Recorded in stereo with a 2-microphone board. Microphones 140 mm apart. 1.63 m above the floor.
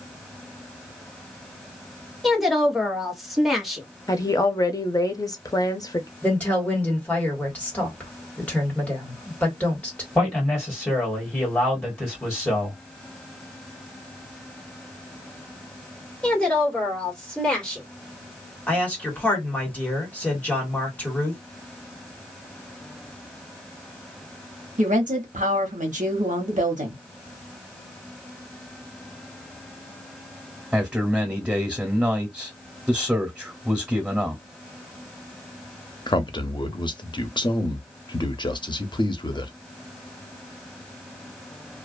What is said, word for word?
Hand it over or I'll smash you. Had he already laid his plans for... Then tell Wind and Fire where to stop, returned Madame. But don't... Quite unnecessarily, he allowed that this was so. Hand it over or I'll smash you. I ask your pardon, my dear, said John Mark to Ruth. He rented power from a Jew who owned the building. After many days and nights, the search was given up. Trumpeton Wood was the Duke's own, to do just as he pleased with it.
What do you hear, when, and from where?
2.2 s a woman speaking: centre (ahead or behind), 0.9 m
4.1 s a woman speaking: 25° left (ahead or behind), 0.6 m
6.2 s a woman speaking: 10° left (ahead or behind), 1.5 m
10.2 s a man speaking: 5° left (ahead or behind), 1.6 m
16.2 s a woman speaking: 5° left (ahead or behind), 1.4 m
18.7 s a man speaking: 10° left (ahead or behind), 1.6 m
24.8 s a woman speaking: 65° right (ahead or behind), 1.0 m
30.7 s a man speaking: 5° right (ahead or behind), 0.8 m
36.1 s a man speaking: 35° left (ahead or behind), 0.6 m